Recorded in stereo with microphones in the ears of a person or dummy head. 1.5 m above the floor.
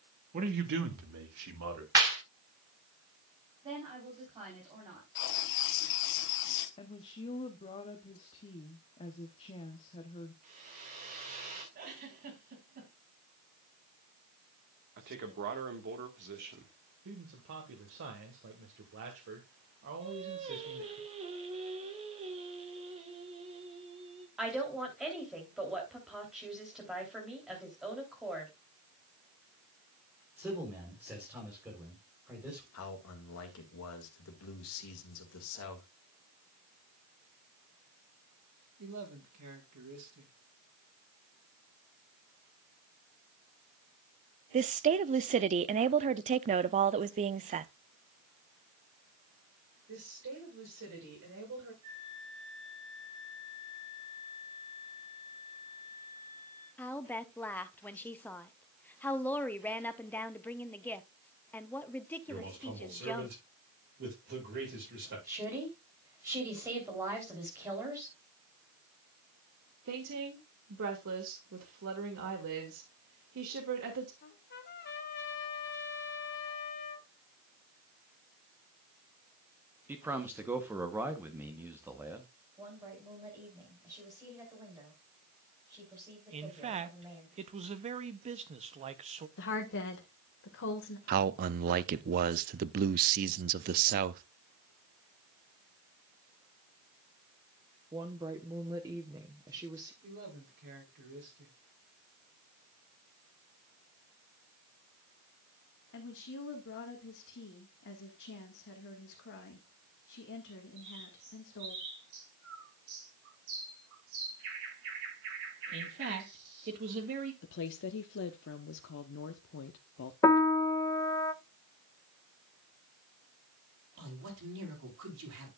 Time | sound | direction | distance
0.3 | a man speaking | 40° right (ahead or behind) | 1.4 m
1.9 | a clap | 20° right (ahead or behind) | 3 m
3.6 | a woman speaking | 25° right (ahead or behind) | 4 m
5.2 | writing | 65° left (ahead or behind) | 1.1 m
6.8 | a woman speaking | 25° left (ahead or behind) | 0.9 m
10.4 | a hair dryer | 45° right (ahead or behind) | 2.5 m
11.8 | a giggle | 45° right (ahead or behind) | 3 m
15.0 | a man speaking | 50° right (ahead or behind) | 1.7 m
17.1 | a man speaking | 65° right (ahead or behind) | 1.6 m
20.0 | singing | 35° right (ahead or behind) | 1.8 m
24.4 | a woman speaking | 5° right (ahead or behind) | 3.5 m
30.4 | a man speaking | 15° right (ahead or behind) | 4 m
32.7 | a man speaking | 70° left (ahead or behind) | 2 m
38.8 | a man speaking | 85° right | 2.5 m
44.5 | a woman speaking | 35° right (ahead or behind) | 0.5 m
49.9 | a woman speaking | 60° right (ahead or behind) | 8 m
51.8 | a flute | 80° right | 4 m
56.8 | a woman speaking | 10° left (ahead or behind) | 0.8 m
62.3 | a man speaking | 55° right (ahead or behind) | 7.5 m
65.3 | a woman speaking | 15° right (ahead or behind) | 3.5 m
69.9 | a woman speaking | 70° right (ahead or behind) | 1.9 m
74.2 | a trumpet | 45° left (ahead or behind) | 1.2 m
79.9 | a man speaking | 15° right (ahead or behind) | 1.0 m
82.6 | a woman speaking | 20° right (ahead or behind) | 5.5 m
86.3 | a man speaking | 35° right (ahead or behind) | 0.8 m
89.4 | a woman speaking | 55° left (ahead or behind) | 1.8 m
91.1 | a man speaking | 40° right (ahead or behind) | 0.5 m
97.9 | a woman speaking | 15° right (ahead or behind) | 1.0 m
100.0 | a man speaking | 60° right (ahead or behind) | 4 m
105.9 | a woman speaking | 55° left (ahead or behind) | 1.8 m
110.8 | a bird | 65° right (ahead or behind) | 4 m
115.7 | a man speaking | 50° right (ahead or behind) | 1.6 m
117.4 | a woman speaking | 65° left (ahead or behind) | 0.7 m
120.2 | a piano | 15° left (ahead or behind) | 0.6 m
124.0 | a man speaking | 80° right | 4.5 m